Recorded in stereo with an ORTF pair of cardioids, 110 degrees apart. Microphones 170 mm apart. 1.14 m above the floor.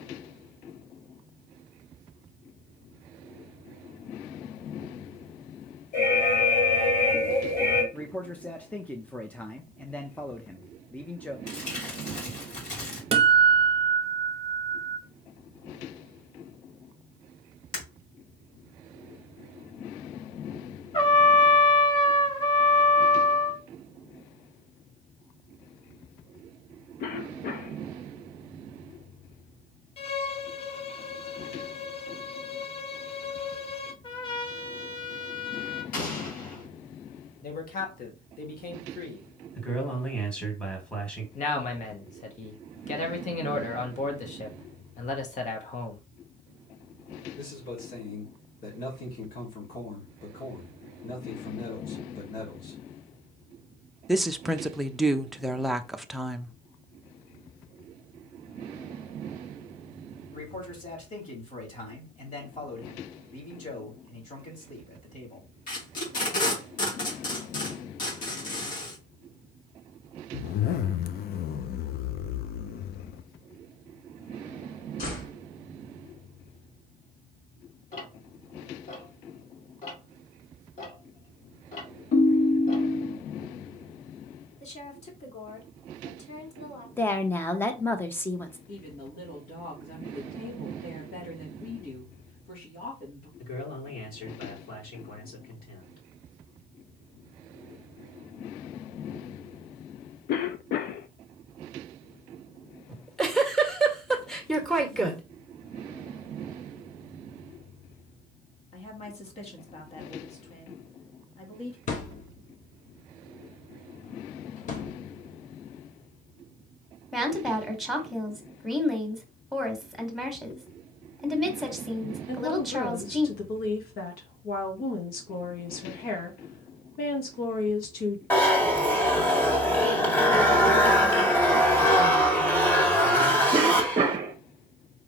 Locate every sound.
5.9 s an alarm: 60° left, 4 m
7.9 s a man speaking: 10° left, 0.7 m
11.5 s crumpling: 55° left, 3.5 m
13.1 s a guitar: 40° right, 0.9 m
17.7 s breaking glass: 55° left, 3 m
20.9 s a trumpet: 30° left, 2 m
27.0 s a cough: 65° left, 1.0 m
30.0 s a violin: 35° left, 0.7 m
34.0 s a trumpet: 30° left, 1.6 m
35.9 s an explosion: 60° left, 2.5 m
37.4 s a man speaking: 60° left, 2 m
39.5 s a man speaking: 5° left, 2.0 m
41.4 s a man speaking: 45° left, 1.7 m
47.4 s a man speaking: 60° left, 2.5 m
54.1 s a woman speaking: straight ahead, 0.6 m
60.3 s a man speaking: 50° left, 3.5 m
65.7 s tape being pulled: 55° left, 2.5 m
70.3 s a zipper: 70° left, 0.6 m
75.0 s a door slam: 60° left, 3.5 m
77.9 s ticking: 45° left, 2.5 m
82.1 s a ringtone: 55° left, 1.0 m
84.6 s a woman speaking: 40° left, 2.5 m
87.0 s a woman speaking: 15° left, 1.1 m
88.7 s a woman speaking: 70° left, 3 m
93.4 s a man speaking: 60° left, 3.5 m
100.3 s a cough: 70° left, 0.5 m
102.9 s a giggle: 5° left, 1.7 m
108.7 s a woman speaking: 40° left, 2 m
111.9 s a thud: 50° left, 1.2 m
117.1 s a woman speaking: straight ahead, 1.8 m
122.3 s a woman speaking: 65° left, 1.6 m
128.3 s a zipper: 15° left, 1.8 m
133.5 s a cough: 30° right, 0.9 m